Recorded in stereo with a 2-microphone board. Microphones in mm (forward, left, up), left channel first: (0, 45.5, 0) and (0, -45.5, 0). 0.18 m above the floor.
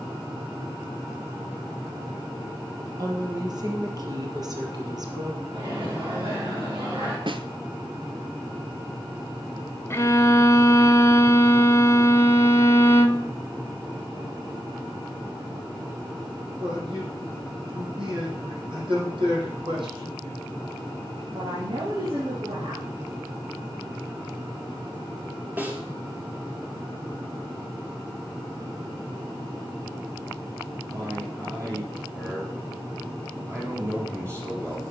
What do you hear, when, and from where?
3.0 s a woman speaking: 45° right (ahead or behind), 3.5 m
5.5 s a microwave: 70° right (ahead or behind), 6.5 m
7.3 s a snare drum: 60° right (ahead or behind), 1.0 m
9.9 s a violin: 25° left (ahead or behind), 1.0 m
16.6 s a man speaking: 60° right (ahead or behind), 9 m
21.3 s a woman speaking: 70° right (ahead or behind), 4.5 m
25.6 s a snare drum: 15° right (ahead or behind), 3 m
30.9 s a man speaking: 25° right (ahead or behind), 5.5 m